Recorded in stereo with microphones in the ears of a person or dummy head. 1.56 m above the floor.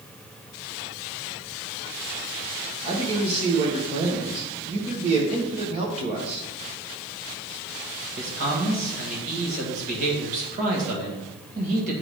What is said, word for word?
I begin to see what your plan is. You could be an infinite help to us. His calmness and the ease of his behavior surprised Olenin, and he didn't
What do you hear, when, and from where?
2.8 s a man speaking: 35° right (ahead or behind), 1.1 m
8.2 s a man speaking: 45° right (ahead or behind), 1.7 m